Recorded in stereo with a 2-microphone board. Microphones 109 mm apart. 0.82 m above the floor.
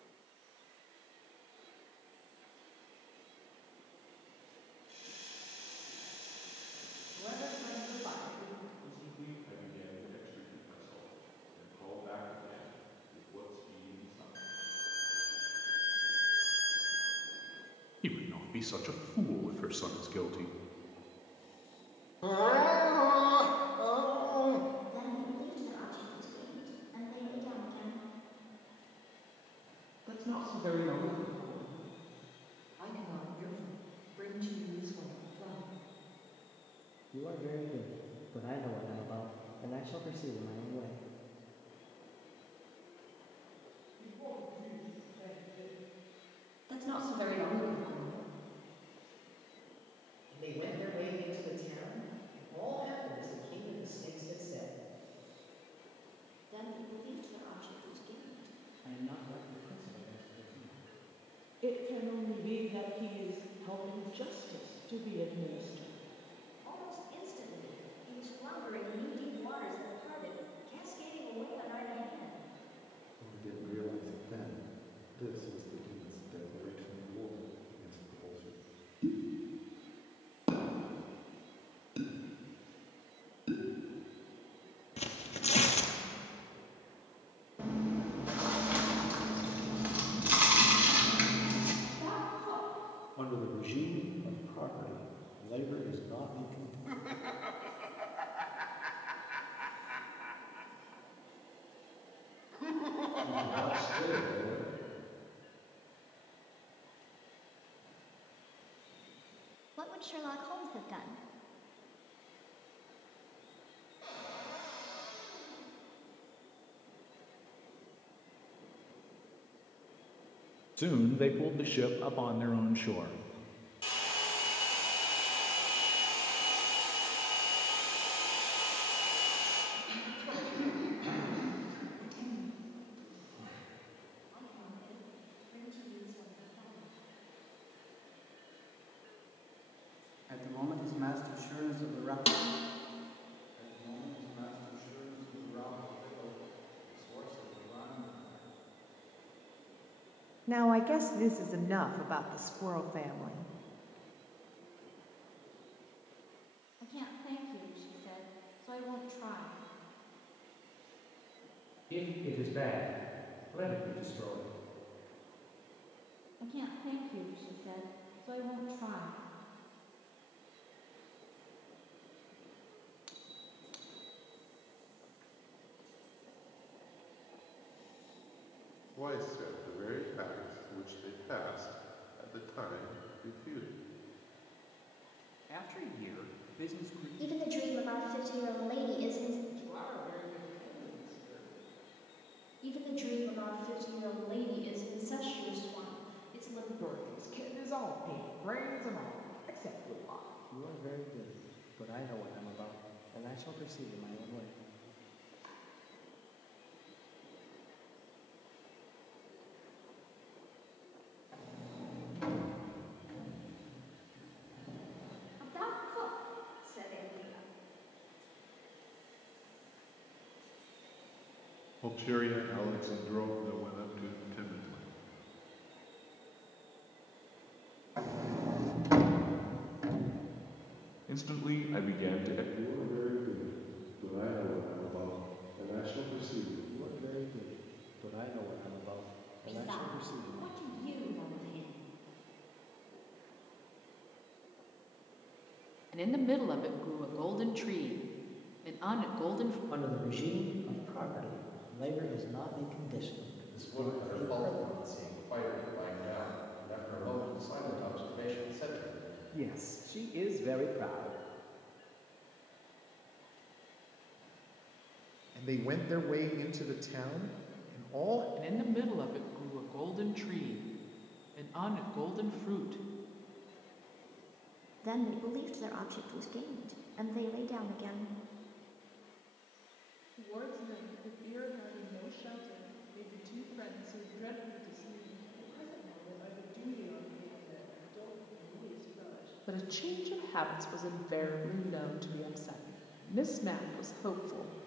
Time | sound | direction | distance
4.8 | a running tap | 85° right | 1.9 m
7.2 | a woman speaking | 45° right (ahead or behind) | 2.0 m
8.8 | a man speaking | 20° left (ahead or behind) | 2 m
14.3 | a violin | 25° left (ahead or behind) | 0.8 m
18.0 | a man speaking | 5° left (ahead or behind) | 0.8 m
22.2 | crying | 50° left (ahead or behind) | 0.7 m
24.9 | a woman speaking | 35° left (ahead or behind) | 3 m
30.1 | a woman speaking | 40° right (ahead or behind) | 1.2 m
32.8 | a woman speaking | 15° right (ahead or behind) | 2.5 m
37.1 | a man speaking | 20° left (ahead or behind) | 0.8 m
44.0 | a woman speaking | 45° right (ahead or behind) | 3.5 m
46.7 | a woman speaking | 45° right (ahead or behind) | 2 m
50.3 | a man speaking | 65° right (ahead or behind) | 2.5 m
56.5 | a woman speaking | 70° right (ahead or behind) | 1.9 m
58.8 | a man speaking | 20° right (ahead or behind) | 1.0 m
61.6 | a woman speaking | 60° right (ahead or behind) | 1.0 m
66.6 | a woman speaking | 80° left | 2 m
73.2 | a man speaking | 15° right (ahead or behind) | 1.7 m
79.0 | a pop | 65° right (ahead or behind) | 1.1 m
85.0 | tearing paper | 80° left | 0.6 m
87.6 | chewing | 15° right (ahead or behind) | 0.9 m
91.8 | a woman speaking | 35° right (ahead or behind) | 2 m
93.2 | a man speaking | 70° left (ahead or behind) | 1.3 m
96.9 | laughter | 10° right (ahead or behind) | 0.8 m
103.2 | a man speaking | 60° right (ahead or behind) | 4 m
109.8 | a woman speaking | 5° right (ahead or behind) | 0.8 m
114.0 | a cupboard door | 45° left (ahead or behind) | 1.9 m
120.8 | a man speaking | 15° left (ahead or behind) | 0.5 m
123.8 | a hair dryer | 55° left (ahead or behind) | 1.8 m
129.7 | throat clearing | 50° right (ahead or behind) | 1.5 m
134.3 | a woman speaking | 60° left (ahead or behind) | 4 m
140.3 | a man speaking | 30° right (ahead or behind) | 1.2 m
142.3 | a snare drum | 65° left (ahead or behind) | 0.9 m
143.6 | a man speaking | 40° left (ahead or behind) | 2.5 m
150.5 | a woman speaking | 20° right (ahead or behind) | 0.6 m
156.8 | a woman speaking | 40° left (ahead or behind) | 1.2 m
161.9 | a man speaking | 25° left (ahead or behind) | 2.5 m
166.4 | a woman speaking | 50° right (ahead or behind) | 0.8 m
173.1 | a squeak | 10° right (ahead or behind) | 0.8 m
179.0 | a man speaking | 25° left (ahead or behind) | 1.2 m
185.5 | a man speaking | 30° left (ahead or behind) | 1.0 m
187.2 | a woman speaking | 35° left (ahead or behind) | 1.9 m
189.5 | a woman speaking | 5° right (ahead or behind) | 2.5 m
192.6 | a woman speaking | 65° left (ahead or behind) | 2.0 m
196.8 | a woman speaking | 20° left (ahead or behind) | 1.0 m
200.5 | a man speaking | 30° left (ahead or behind) | 0.9 m
205.4 | chopping | 65° right (ahead or behind) | 1.4 m
211.3 | a sliding door | 5° left (ahead or behind) | 1.5 m
215.4 | a woman speaking | 20° right (ahead or behind) | 1.9 m
221.8 | a man speaking | 20° left (ahead or behind) | 0.9 m
228.0 | a sliding door | 30° right (ahead or behind) | 0.5 m
231.1 | a man speaking | 30° left (ahead or behind) | 0.9 m
232.5 | a man speaking | 60° right (ahead or behind) | 1.6 m
236.7 | a man speaking | 55° right (ahead or behind) | 0.9 m
239.5 | a woman speaking | 65° left (ahead or behind) | 2 m
245.9 | a woman speaking | centre (ahead or behind) | 1.0 m
249.7 | a man speaking | 5° left (ahead or behind) | 1.4 m
253.5 | a man speaking | 80° left | 3 m
259.3 | a man speaking | 25° right (ahead or behind) | 0.6 m
265.4 | a man speaking | 30° right (ahead or behind) | 0.6 m
268.4 | a woman speaking | 5° right (ahead or behind) | 0.8 m
274.8 | a woman speaking | 25° right (ahead or behind) | 0.8 m
280.2 | a woman speaking | 35° left (ahead or behind) | 1.4 m
285.3 | a woman speaking | 45° left (ahead or behind) | 1.9 m
289.5 | a woman speaking | 35° left (ahead or behind) | 0.8 m